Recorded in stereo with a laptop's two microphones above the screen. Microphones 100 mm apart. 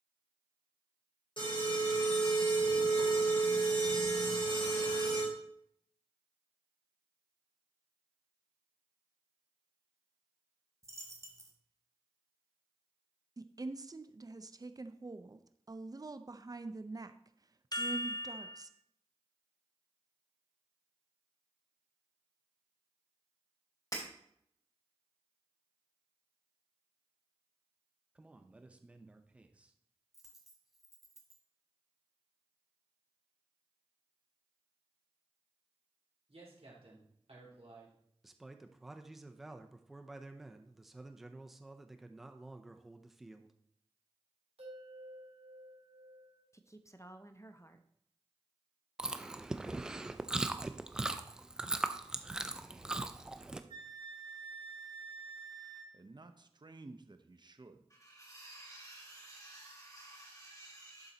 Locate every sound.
1.4 s an alarm: 55° left (ahead or behind), 4 m
10.8 s a dropped coin: 30° right (ahead or behind), 1.4 m
13.4 s a woman speaking: 40° right (ahead or behind), 0.5 m
17.7 s a chime: 40° left (ahead or behind), 0.6 m
23.9 s breaking glass: 35° left (ahead or behind), 2.5 m
28.1 s a man speaking: 15° right (ahead or behind), 0.6 m
30.1 s a dropped coin: centre (ahead or behind), 1.7 m
36.3 s a man speaking: 75° right (ahead or behind), 3.5 m
38.2 s a man speaking: centre (ahead or behind), 0.7 m
44.6 s a bell: 85° right, 2 m
46.5 s a woman speaking: 30° left (ahead or behind), 0.5 m
49.0 s chewing: 5° right (ahead or behind), 0.5 m
53.7 s a flute: 50° right (ahead or behind), 1.4 m
55.9 s a man speaking: 45° right (ahead or behind), 0.7 m
57.9 s cutlery clinking: 35° left (ahead or behind), 2.5 m